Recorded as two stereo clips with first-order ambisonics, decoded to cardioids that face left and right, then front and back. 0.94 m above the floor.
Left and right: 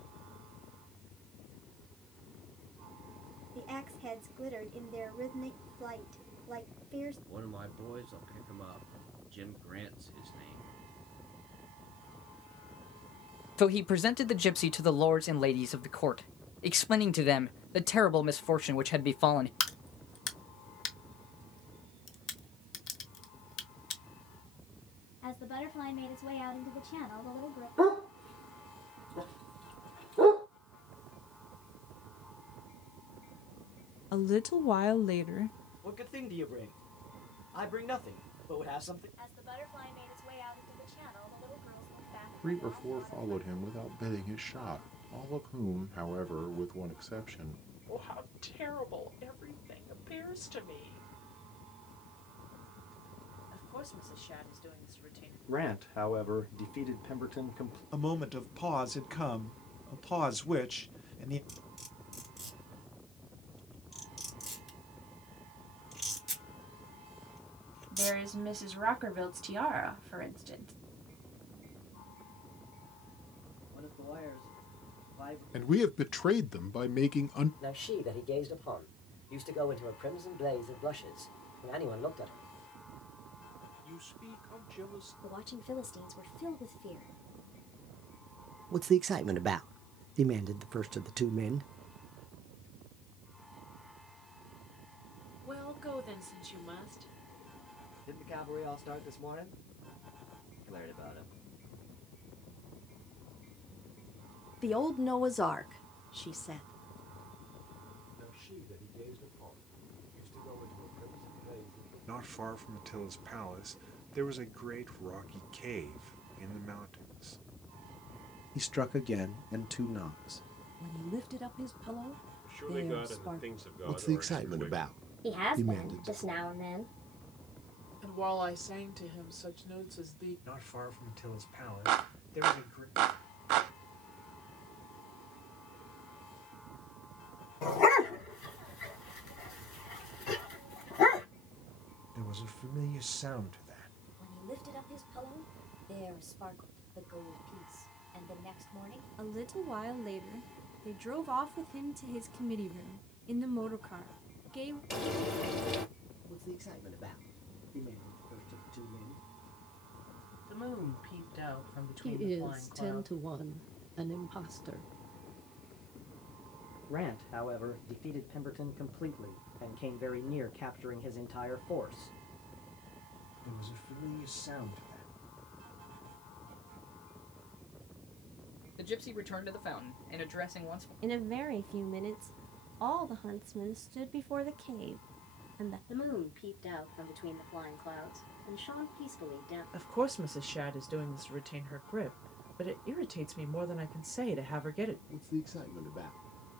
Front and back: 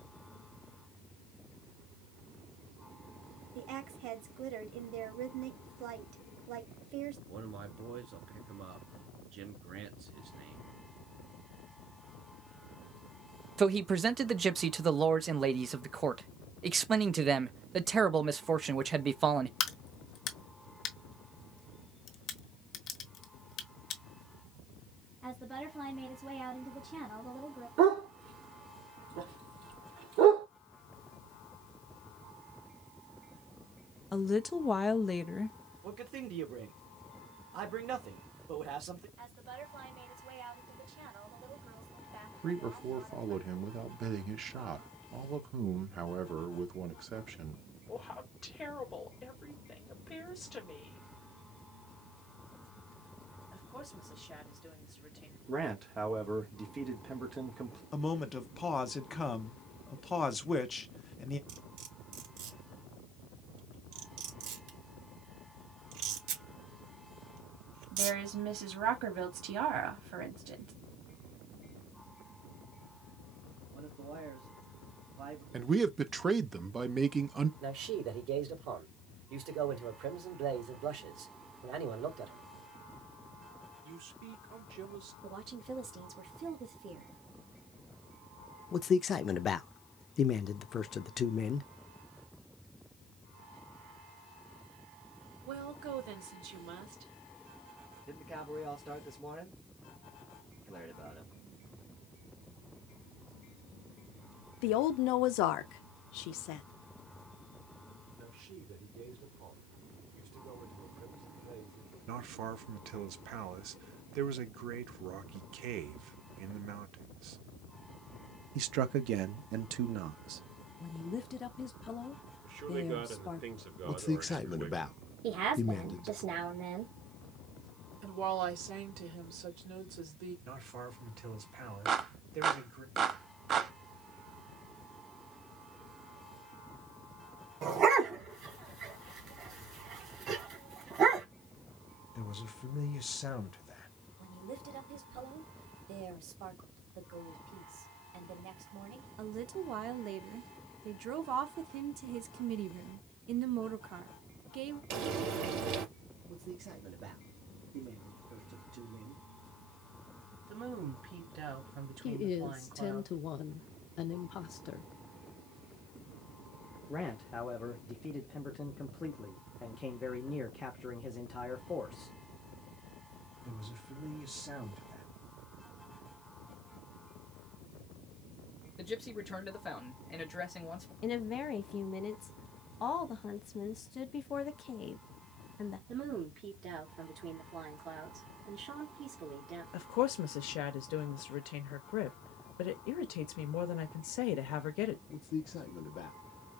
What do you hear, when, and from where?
3.5 s a woman speaking: 165° right, 2 m
7.3 s a man speaking: 150° right, 1.8 m
13.6 s a man speaking: 120° left, 0.6 m
19.6 s a crack: 50° left, 1.1 m
25.2 s a woman speaking: 95° left, 1.5 m
27.8 s a dog barking: 170° left, 3 m
34.1 s a woman speaking: 80° left, 0.6 m
35.8 s a man speaking: 140° left, 2 m
39.2 s a woman speaking: 150° left, 3.5 m
42.4 s a man speaking: 170° right, 0.9 m
47.9 s a woman speaking: 75° left, 2.5 m
53.5 s a woman speaking: 95° left, 2.5 m
55.5 s a man speaking: 115° left, 1.2 m
57.9 s a man speaking: 35° left, 0.7 m
61.5 s cutlery clinking: 170° left, 3 m
67.9 s a woman speaking: 165° right, 2 m
73.7 s a man speaking: 145° left, 1.4 m
75.5 s a man speaking: 120° left, 0.6 m
77.6 s a man speaking: 150° left, 3 m
83.8 s a man speaking: 175° left, 2 m
85.2 s a woman speaking: 135° left, 1.7 m
88.7 s a man speaking: 45° right, 0.5 m
95.5 s a woman speaking: straight behind, 3 m
98.1 s a man speaking: 105° left, 1.5 m
104.6 s a woman speaking: 10° left, 0.8 m
108.2 s a man speaking: 170° left, 3.5 m
112.1 s a man speaking: 160° right, 0.8 m
118.5 s a man speaking: 165° left, 0.7 m
120.8 s a woman speaking: 10° right, 0.7 m
122.4 s a man speaking: 175° right, 1.4 m
123.8 s a man speaking: 65° right, 0.6 m
125.2 s a woman speaking: 175° left, 2 m
128.0 s a woman speaking: straight behind, 2.5 m
130.4 s a man speaking: 145° left, 2.5 m
131.8 s a clap: 125° right, 0.7 m
137.6 s a dog barking: 130° left, 2.5 m
142.2 s a man speaking: 50° right, 0.9 m
144.2 s a woman speaking: 170° right, 2.5 m
149.2 s a woman speaking: 165° right, 0.9 m
154.9 s frying: 160° left, 3.5 m
156.3 s a man speaking: 155° left, 1.9 m
160.5 s a woman speaking: 140° left, 3 m
162.0 s a woman speaking: 20° right, 0.5 m
166.9 s a man speaking: 65° left, 1.1 m
173.4 s a man speaking: 100° left, 2 m
178.8 s a man speaking: 85° left, 1.8 m
181.0 s a woman speaking: 55° right, 0.8 m
185.9 s a woman speaking: 125° left, 2.5 m
189.7 s a woman speaking: 5° right, 0.9 m
195.1 s a man speaking: 40° left, 1.2 m